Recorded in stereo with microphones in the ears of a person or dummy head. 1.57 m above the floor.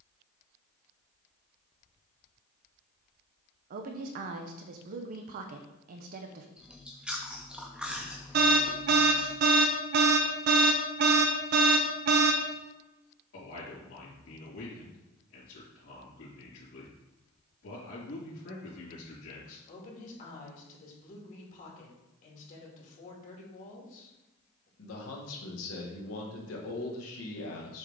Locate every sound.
3.7 s a woman speaking: 50° right (ahead or behind), 0.6 m
6.6 s chewing: 5° right (ahead or behind), 0.9 m
8.3 s an alarm: 65° right (ahead or behind), 0.8 m
13.3 s a man speaking: 85° left, 3 m
19.7 s a woman speaking: 45° left (ahead or behind), 2 m
24.8 s a man speaking: 80° left, 1.8 m